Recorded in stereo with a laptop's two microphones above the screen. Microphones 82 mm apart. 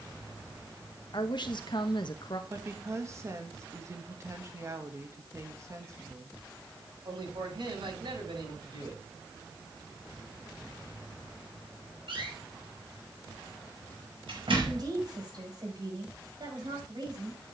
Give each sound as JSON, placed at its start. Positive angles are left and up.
{"t": 1.1, "sound": "a woman speaking", "side_deg": 60, "distance_m": 1.2}
{"t": 2.5, "sound": "a woman speaking", "side_deg": -35, "distance_m": 1.4}
{"t": 7.0, "sound": "a man speaking", "side_deg": -60, "distance_m": 7.5}
{"t": 12.1, "sound": "a door slam", "side_deg": -75, "distance_m": 5.0}
{"t": 14.6, "sound": "a woman speaking", "side_deg": -50, "distance_m": 6.5}